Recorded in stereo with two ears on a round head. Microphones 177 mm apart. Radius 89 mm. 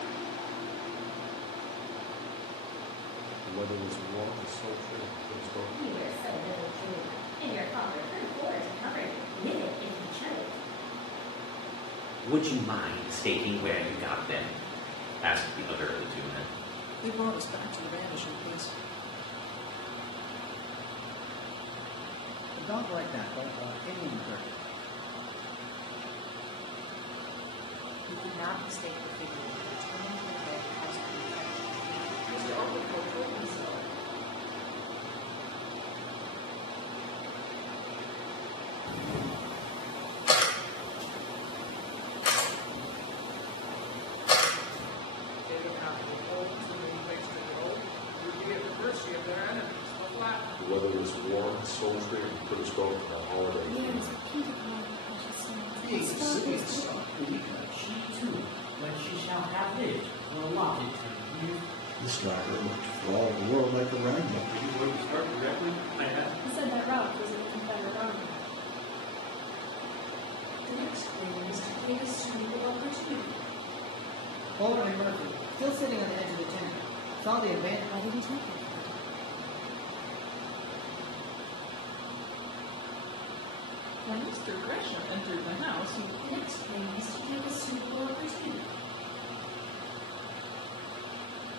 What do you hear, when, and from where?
3.5 s a man speaking: 30° right (ahead or behind), 0.6 m; by 5.7 s 25° right (ahead or behind), 1.5 m
5.8 s a woman speaking: 20° right (ahead or behind), 4 m
12.2 s a man speaking: 10° right (ahead or behind), 1.6 m
17.0 s a woman speaking: 35° left (ahead or behind), 0.9 m
22.6 s a man speaking: 10° left (ahead or behind), 0.8 m
28.1 s a woman speaking: 15° left (ahead or behind), 0.8 m
32.3 s a woman speaking: 25° right (ahead or behind), 1.9 m
38.9 s a camera shutter: 25° left (ahead or behind), 1.5 m
45.5 s a woman speaking: 60° left (ahead or behind), 1.7 m
50.6 s a man speaking: 35° left (ahead or behind), 1.8 m
53.7 s a woman speaking: 25° right (ahead or behind), 0.8 m
55.8 s a man speaking: 40° left (ahead or behind), 1.3 m
57.7 s a man speaking: 30° right (ahead or behind), 3 m
62.0 s a man speaking: 40° right (ahead or behind), 0.9 m
64.5 s a man speaking: 55° right (ahead or behind), 0.9 m
66.4 s a woman speaking: 25° right (ahead or behind), 1.6 m
70.7 s a woman speaking: 50° right (ahead or behind), 2 m
74.6 s a man speaking: 30° right (ahead or behind), 0.9 m
77.9 s a woman speaking: 20° right (ahead or behind), 0.5 m
84.1 s a woman speaking: 20° right (ahead or behind), 0.9 m
86.2 s a woman speaking: 5° left (ahead or behind), 4 m